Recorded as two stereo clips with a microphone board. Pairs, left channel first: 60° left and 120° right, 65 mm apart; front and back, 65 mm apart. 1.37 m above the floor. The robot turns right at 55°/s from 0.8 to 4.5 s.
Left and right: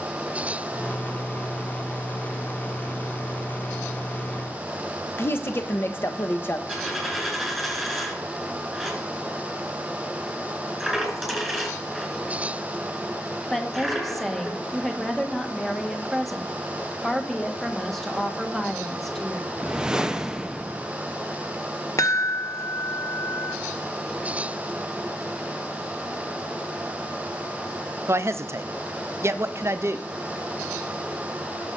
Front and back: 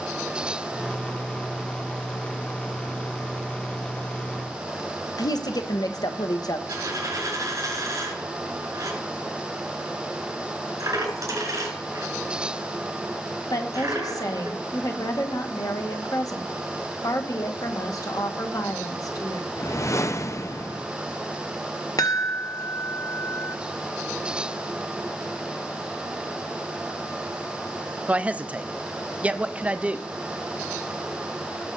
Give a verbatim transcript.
I used to get them mixed up with each other. But as you say, you had rather not marry at present. Far be it from us to offer violence to you. So I hesitated. Yet what could I do?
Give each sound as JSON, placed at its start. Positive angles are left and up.
{"t": 5.2, "sound": "a woman speaking", "azimuth_deg": 5, "distance_m": 0.9}
{"t": 6.7, "sound": "a dropped coin", "azimuth_deg": 150, "distance_m": 4.5}
{"t": 13.5, "sound": "a woman speaking", "azimuth_deg": -25, "distance_m": 1.5}
{"t": 19.6, "sound": "a whoosh", "azimuth_deg": -40, "distance_m": 0.6}
{"t": 22.0, "sound": "a chime", "azimuth_deg": 25, "distance_m": 1.0}
{"t": 28.1, "sound": "a man speaking", "azimuth_deg": -120, "distance_m": 0.6}